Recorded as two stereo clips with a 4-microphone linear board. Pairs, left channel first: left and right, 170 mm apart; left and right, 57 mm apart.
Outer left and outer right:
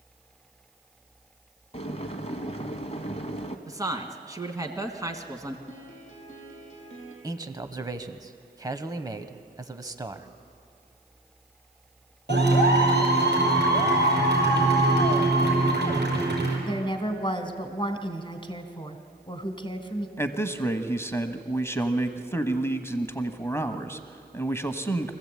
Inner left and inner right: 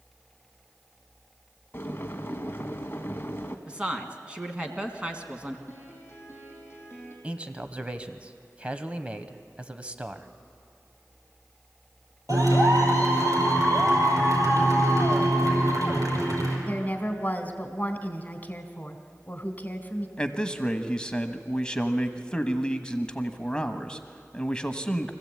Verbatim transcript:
Besides, she would have had both high schools on... Ancient observations, casually made as of a star. There never was but one in it I cared for, or who cared for me. At this rate, he said, we shall make thirty leagues in twenty-four hours, and we shall soon...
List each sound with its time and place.
1.7 s boiling: 35° left (ahead or behind), 1.3 m
3.7 s a woman speaking: 20° right (ahead or behind), 1.7 m
5.7 s a piano: 40° left (ahead or behind), 3.5 m
7.2 s a man speaking: 20° right (ahead or behind), 1.0 m
12.3 s a clap: 75° right (ahead or behind), 5 m
16.7 s a woman speaking: 30° left (ahead or behind), 1.6 m
20.2 s a man speaking: 15° left (ahead or behind), 1.1 m